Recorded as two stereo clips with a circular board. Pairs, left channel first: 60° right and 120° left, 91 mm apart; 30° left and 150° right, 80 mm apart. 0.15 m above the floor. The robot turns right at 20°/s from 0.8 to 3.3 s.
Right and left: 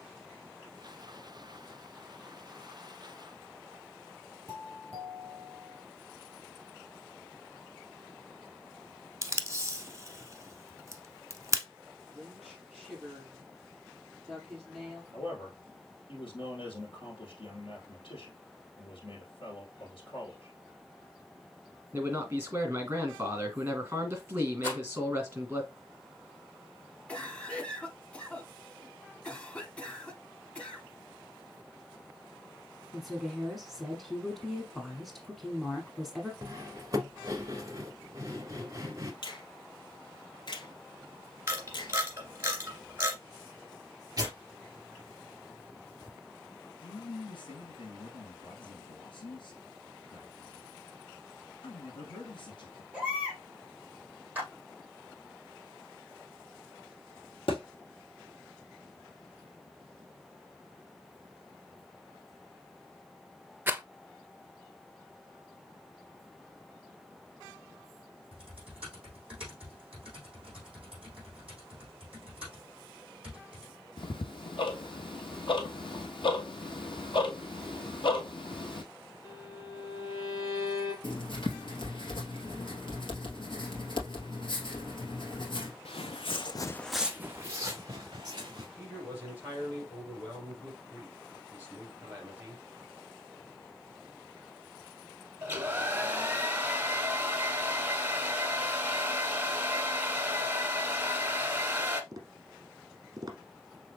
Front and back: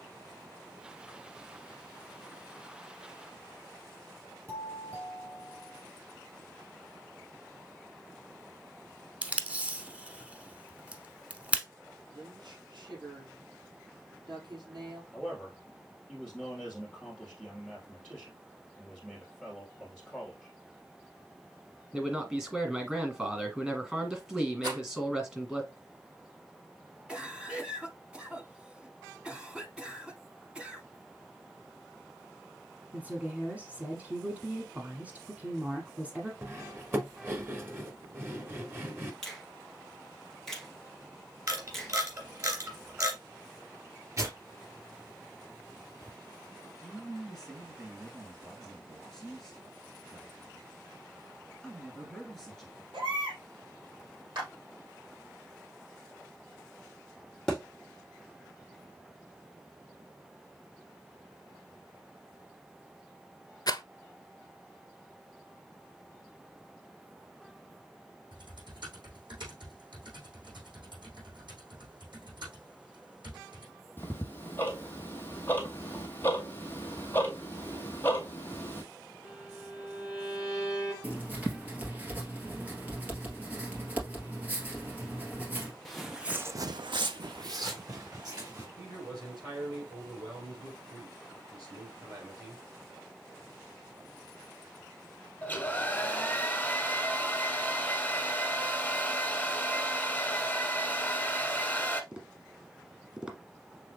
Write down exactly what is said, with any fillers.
Sugar stuck his nail. However, he was known as an accomplished young mathematician and was made a fellow of his college. It would not be square to my grandfather, who never harmed a flea, may his soul rest in bliss. And Sir Gaheris said he would be advised for King Mark was ever...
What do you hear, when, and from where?
4.5 s a doorbell: 175° right, 3.5 m
9.2 s tape being pulled: 150° left, 0.7 m
12.1 s a woman speaking: 155° right, 3.5 m
15.1 s a man speaking: 65° right, 2.5 m
21.9 s a man speaking: 145° left, 1.7 m
24.6 s a rattle: 175° right, 4 m
27.1 s a cough: 105° right, 1.0 m
32.9 s a woman speaking: 150° right, 1.1 m
36.4 s cutlery clinking: 160° left, 1.1 m
39.2 s a finger snap: 55° right, 1.4 m
41.5 s a camera shutter: 175° left, 2.5 m
44.2 s tearing paper: 170° left, 4 m
46.8 s a man speaking: 55° right, 2.5 m
52.9 s a baby crying: 160° right, 3 m
54.4 s a clap: 170° right, 3.5 m
57.5 s a thud: 55° right, 1.7 m
63.7 s a rattle: 55° left, 0.5 m
68.3 s typing on a keyboard: 160° right, 4.5 m
74.0 s ticking: 35° right, 1.1 m
79.2 s a violin: 75° right, 2 m
81.0 s writing: 80° right, 2 m
85.8 s footsteps: 55° right, 1.0 m; by 88.7 s 165° left, 2 m
88.8 s a man speaking: 175° right, 3.5 m
95.4 s a hair dryer: 75° left, 0.8 m
102.1 s tapping: 140° left, 1.3 m